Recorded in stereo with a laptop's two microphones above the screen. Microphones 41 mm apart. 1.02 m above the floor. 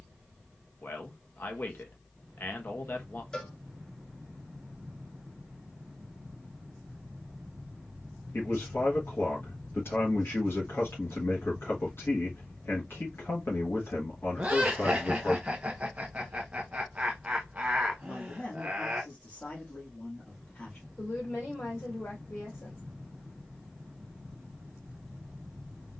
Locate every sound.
0.8 s a man speaking: 60° left (ahead or behind), 1.3 m
3.3 s a cowbell: 15° left (ahead or behind), 0.7 m
8.3 s a man speaking: 70° left (ahead or behind), 1.4 m
14.4 s laughter: 30° right (ahead or behind), 1.0 m
18.0 s a man speaking: 35° left (ahead or behind), 2 m
21.0 s a woman speaking: 75° left (ahead or behind), 2.5 m